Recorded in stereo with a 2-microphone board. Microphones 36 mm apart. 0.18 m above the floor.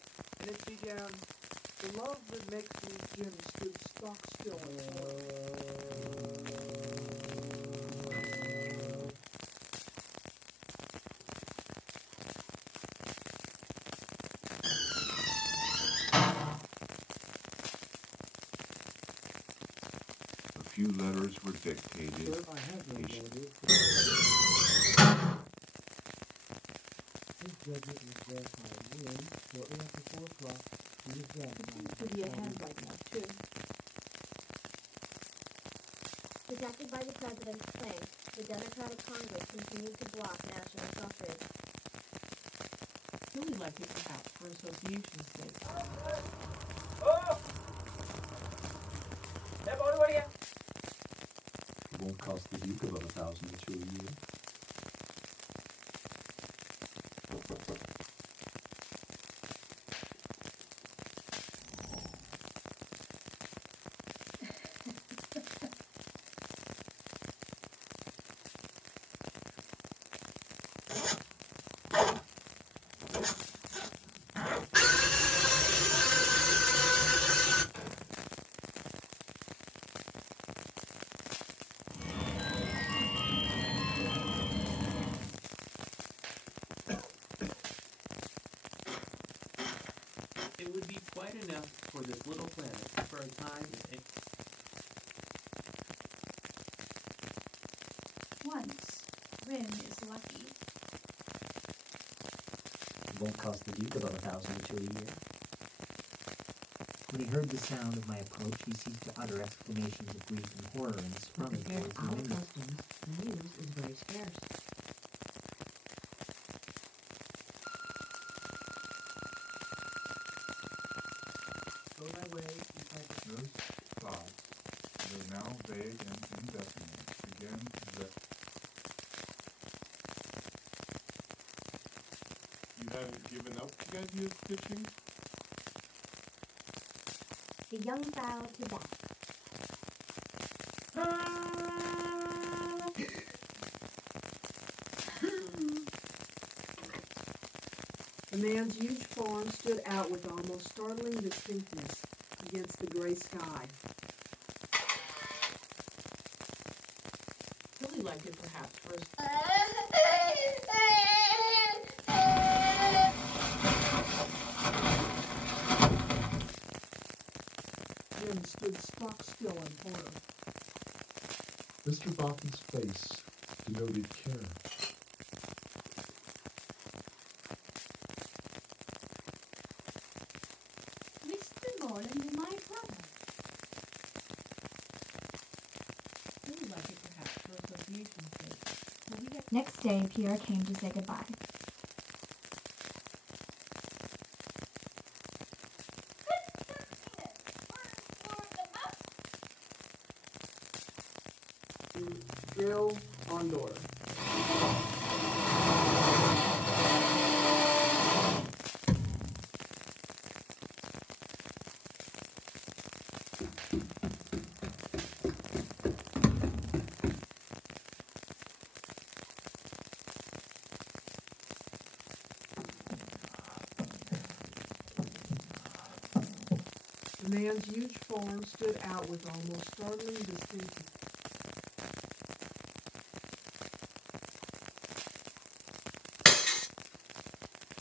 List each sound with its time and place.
0.4 s a woman speaking: 40° left (ahead or behind), 1.7 m
3.1 s a woman speaking: 35° left (ahead or behind), 1.6 m
4.5 s singing: 45° left (ahead or behind), 1.5 m
8.1 s a microwave: 30° left (ahead or behind), 1.7 m
14.6 s a door slam: 15° left (ahead or behind), 0.7 m
20.6 s a man speaking: 10° left (ahead or behind), 1.3 m
22.2 s a man speaking: 20° left (ahead or behind), 1.5 m
23.7 s a door slam: 10° left (ahead or behind), 1.6 m
27.4 s a man speaking: 15° right (ahead or behind), 1.1 m
31.6 s a woman speaking: 30° left (ahead or behind), 1.3 m
36.5 s a woman speaking: 20° left (ahead or behind), 1.6 m
43.3 s a woman speaking: 10° left (ahead or behind), 1.6 m
45.6 s a shout: 45° left (ahead or behind), 2.5 m
51.9 s a man speaking: 10° right (ahead or behind), 1.4 m
57.3 s knocking: 65° left (ahead or behind), 2 m
61.6 s a whoosh: 25° left (ahead or behind), 2 m
64.4 s a giggle: 30° left (ahead or behind), 1.5 m
70.9 s a zipper: 5° left (ahead or behind), 0.8 m
74.7 s a scream: 20° left (ahead or behind), 1.6 m
77.7 s a gunshot: 35° left (ahead or behind), 2 m
81.9 s a phone ringing: 25° left (ahead or behind), 0.7 m
86.9 s a cough: 50° left (ahead or behind), 1.6 m
88.8 s a rattle: 10° left (ahead or behind), 1.2 m
90.6 s a man speaking: 5° left (ahead or behind), 2 m
93.0 s a clap: 50° left (ahead or behind), 1.2 m
98.4 s a woman speaking: 20° right (ahead or behind), 1.4 m
103.1 s a man speaking: 20° right (ahead or behind), 1.3 m
107.1 s a man speaking: 15° left (ahead or behind), 1.8 m
111.3 s a woman speaking: 25° right (ahead or behind), 1.4 m
117.6 s a violin: 30° left (ahead or behind), 1.6 m
121.9 s a man speaking: 50° left (ahead or behind), 2.5 m
123.2 s a man speaking: 40° left (ahead or behind), 1.6 m
132.8 s a man speaking: 10° left (ahead or behind), 1.1 m
137.7 s a woman speaking: centre (ahead or behind), 1.5 m
140.9 s a trumpet: 30° left (ahead or behind), 1.8 m
143.0 s a gasp: 15° left (ahead or behind), 1.1 m
146.8 s a running tap: 30° left (ahead or behind), 1.2 m
148.3 s a woman speaking: 35° left (ahead or behind), 1.8 m
154.7 s a camera shutter: 40° left (ahead or behind), 1.0 m
157.8 s a woman speaking: 5° right (ahead or behind), 1.2 m
159.2 s a baby crying: 60° left (ahead or behind), 1.1 m
162.1 s crumpling: 40° left (ahead or behind), 0.9 m
168.2 s a woman speaking: 15° left (ahead or behind), 1.9 m
171.8 s a man speaking: 35° left (ahead or behind), 2.0 m
174.7 s a clink: centre (ahead or behind), 1.0 m
181.2 s a woman speaking: centre (ahead or behind), 1.2 m
186.5 s a woman speaking: 65° left (ahead or behind), 2 m
189.5 s a woman speaking: 5° left (ahead or behind), 1.4 m
196.3 s a shout: 20° left (ahead or behind), 1.9 m
201.9 s a drill: 45° left (ahead or behind), 2.5 m
208.9 s a thud: 70° left (ahead or behind), 1.8 m
213.4 s running footsteps: 25° left (ahead or behind), 1.4 m; by 217.2 s 85° right, 0.9 m
216.2 s a thud: 45° left (ahead or behind), 0.8 m
222.6 s breathing: 10° left (ahead or behind), 1.3 m
227.2 s a woman speaking: 50° left (ahead or behind), 1.8 m
236.2 s breaking glass: 20° left (ahead or behind), 1.5 m